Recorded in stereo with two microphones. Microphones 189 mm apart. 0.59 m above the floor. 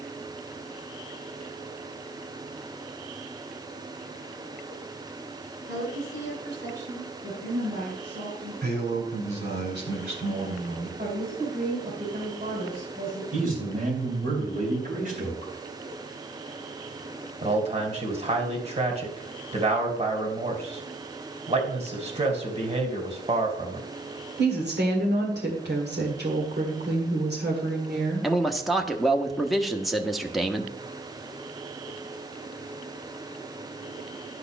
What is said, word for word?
How do you see your perception? But in the night, Pale opened his eyes next morning. Our lucid dream of becoming farmers was... He's the man who murdered Lady Greystoke. At all times she was highly tragic, devoured by remorse. Lightness of stress or behavior was far from her. He's a standing on tiptoe, said Joel critically, who was hovering near. And we must stock it well with provisions, said Mister Damon.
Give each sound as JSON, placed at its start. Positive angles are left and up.
{"t": 5.7, "sound": "a woman speaking", "side_deg": -60, "distance_m": 5.0}
{"t": 7.2, "sound": "a woman speaking", "side_deg": -60, "distance_m": 6.0}
{"t": 8.6, "sound": "a man speaking", "side_deg": -60, "distance_m": 4.0}
{"t": 11.0, "sound": "a woman speaking", "side_deg": -55, "distance_m": 3.0}
{"t": 13.3, "sound": "a man speaking", "side_deg": -55, "distance_m": 2.5}
{"t": 17.4, "sound": "a man speaking", "side_deg": -35, "distance_m": 2.5}
{"t": 24.4, "sound": "a woman speaking", "side_deg": -60, "distance_m": 1.8}
{"t": 28.2, "sound": "a man speaking", "side_deg": 0, "distance_m": 0.9}